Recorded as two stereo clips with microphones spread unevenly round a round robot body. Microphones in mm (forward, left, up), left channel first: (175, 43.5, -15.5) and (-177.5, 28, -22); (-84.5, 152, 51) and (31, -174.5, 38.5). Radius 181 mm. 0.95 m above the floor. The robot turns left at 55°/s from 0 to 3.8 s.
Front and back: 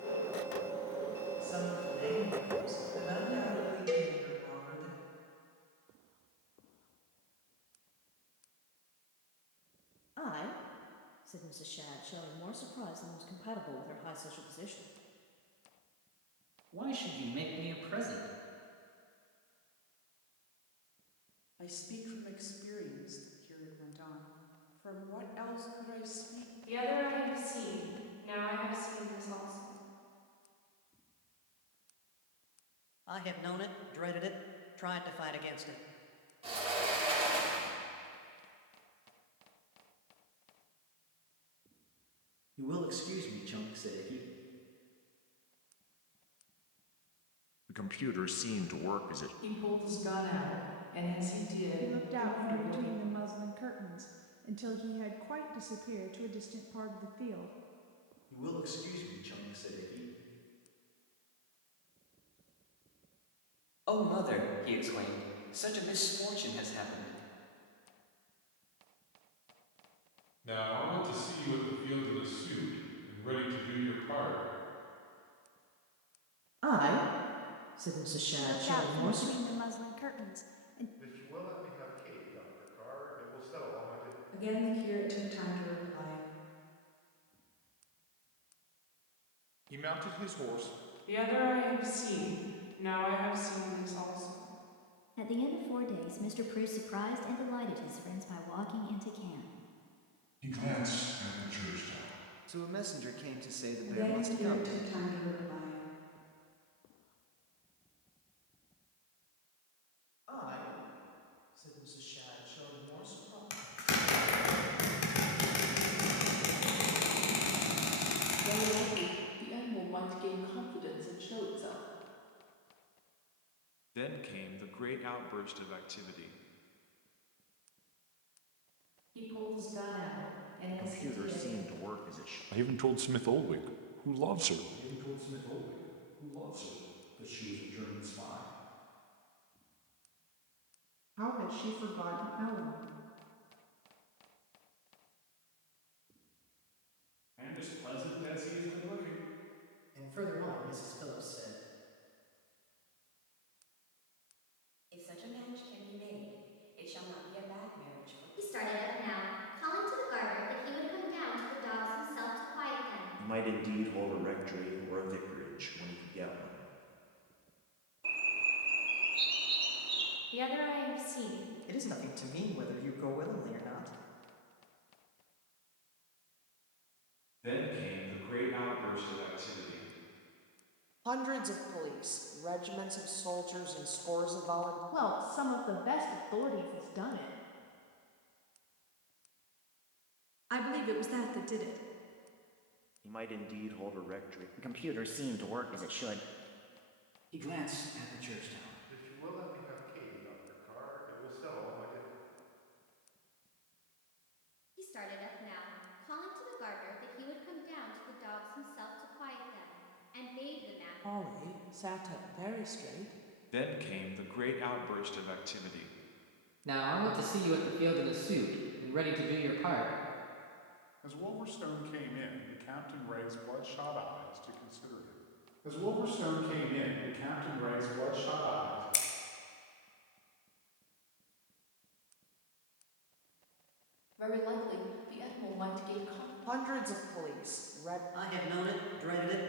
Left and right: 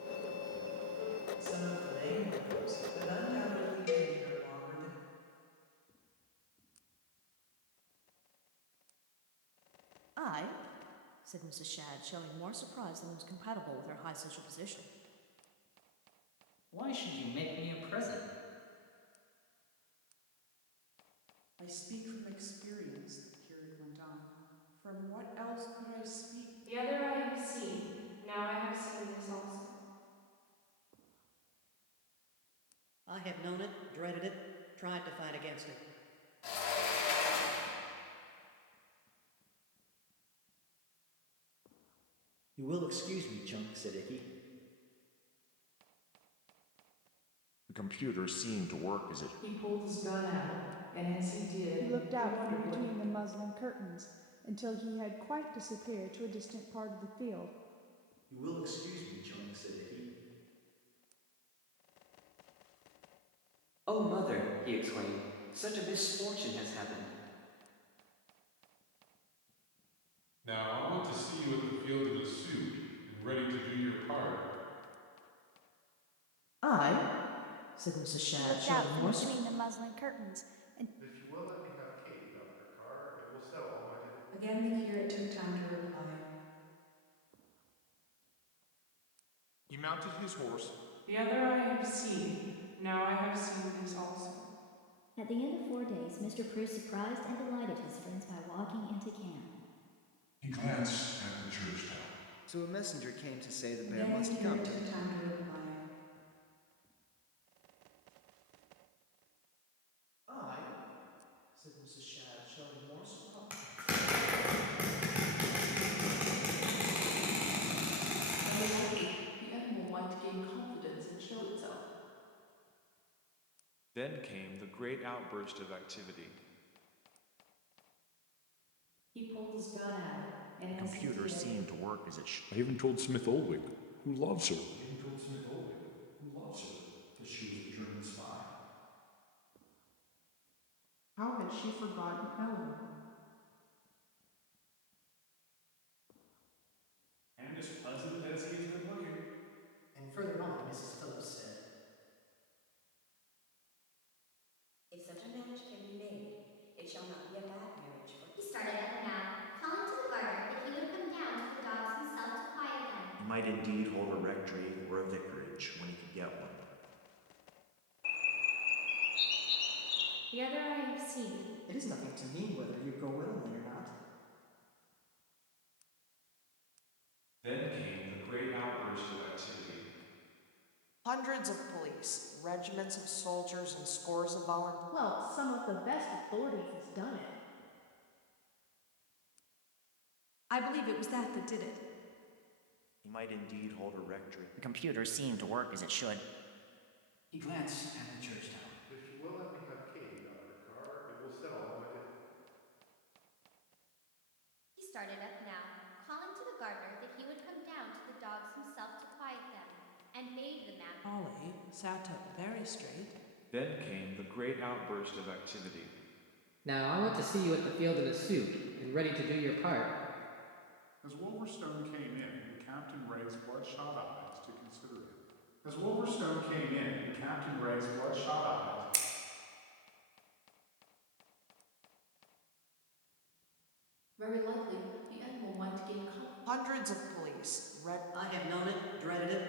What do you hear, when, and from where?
1.4 s a woman speaking: 95° right, 3.5 m; by 4.9 s 130° left, 3.5 m
3.9 s a cowbell: 105° left, 2.5 m
10.2 s a woman speaking: 65° right, 0.7 m
16.7 s a man speaking: 135° left, 2 m
21.6 s a woman speaking: 35° right, 1.4 m
26.7 s a woman speaking: 15° left, 4.5 m
33.1 s a man speaking: 5° right, 0.9 m
36.4 s a sliding door: 110° left, 2 m
42.6 s a man speaking: 135° right, 1.1 m
47.7 s a man speaking: 35° left, 0.6 m
49.4 s a woman speaking: 30° left, 2.5 m
51.8 s a woman speaking: 140° right, 0.5 m
58.3 s a man speaking: 20° right, 2.5 m
63.9 s a man speaking: 15° left, 1.9 m
70.4 s a man speaking: 65° right, 3.5 m
76.6 s a woman speaking: 140° left, 0.9 m
78.4 s a woman speaking: 50° right, 0.6 m
81.0 s a man speaking: 85° right, 4 m
84.3 s a woman speaking: 50° right, 3 m
89.7 s a man speaking: 130° left, 1.1 m
91.1 s a woman speaking: 40° right, 2 m
95.2 s a woman speaking: 35° left, 0.8 m
100.4 s a man speaking: 120° left, 4 m
102.5 s a man speaking: 155° left, 0.9 m
103.9 s a woman speaking: 95° right, 1.9 m
110.3 s a woman speaking: straight ahead, 4.5 m
113.5 s a zipper: 15° left, 1.7 m
118.4 s a woman speaking: 70° left, 1.9 m
124.0 s a man speaking: 15° left, 0.8 m
129.2 s a woman speaking: 140° right, 2.5 m
130.7 s a man speaking: 85° right, 0.6 m
132.5 s a man speaking: 175° left, 0.6 m
134.7 s a man speaking: 95° right, 4.5 m
141.2 s a woman speaking: 140° left, 1.3 m
147.4 s a man speaking: 80° right, 5 m
149.9 s a man speaking: 115° left, 4 m
154.9 s a woman speaking: 150° right, 4 m
158.4 s a woman speaking: 55° left, 3 m
163.2 s a man speaking: 110° right, 1.4 m
168.0 s a bird: 105° left, 1.1 m
170.3 s a woman speaking: 10° right, 1.7 m
171.7 s a man speaking: 5° left, 1.3 m
177.4 s a man speaking: 80° right, 5.5 m
181.1 s a woman speaking: 105° left, 1.1 m
184.9 s a woman speaking: 50° left, 0.7 m
190.5 s a woman speaking: 135° left, 1.2 m
193.0 s a man speaking: 95° left, 0.9 m
194.6 s a man speaking: 90° right, 0.7 m
197.3 s a man speaking: 115° left, 2 m
198.9 s a man speaking: 175° left, 2.5 m
204.8 s a woman speaking: 65° right, 1.4 m
211.0 s a woman speaking: 110° left, 1.0 m
213.5 s a man speaking: 15° left, 0.9 m
216.7 s a man speaking: 130° right, 0.9 m
221.0 s a man speaking: 25° right, 1.3 m
225.6 s a man speaking: 105° right, 3.5 m
228.9 s scissors: 50° right, 1.1 m
234.2 s a woman speaking: 15° right, 2.5 m
236.5 s a woman speaking: 95° right, 1.0 m
238.1 s a man speaking: 120° right, 2 m